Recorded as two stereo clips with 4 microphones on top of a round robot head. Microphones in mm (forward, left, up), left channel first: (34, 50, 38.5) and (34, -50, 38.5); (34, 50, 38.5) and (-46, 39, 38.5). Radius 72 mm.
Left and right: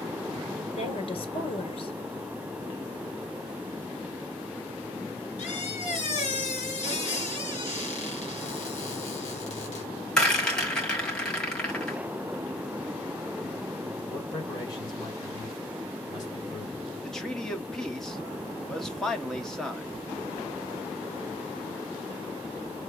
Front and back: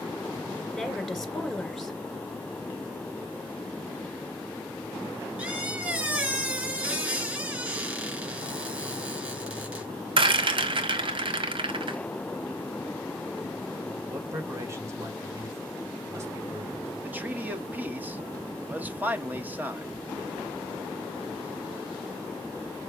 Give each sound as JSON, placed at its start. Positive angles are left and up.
{"t": 0.7, "sound": "a woman speaking", "azimuth_deg": 100, "distance_m": 2.0}
{"t": 5.4, "sound": "a squeak", "azimuth_deg": 115, "distance_m": 4.5}
{"t": 10.2, "sound": "a rattle", "azimuth_deg": 175, "distance_m": 1.8}
{"t": 14.1, "sound": "a man speaking", "azimuth_deg": 140, "distance_m": 2.5}
{"t": 17.0, "sound": "a man speaking", "azimuth_deg": 170, "distance_m": 1.2}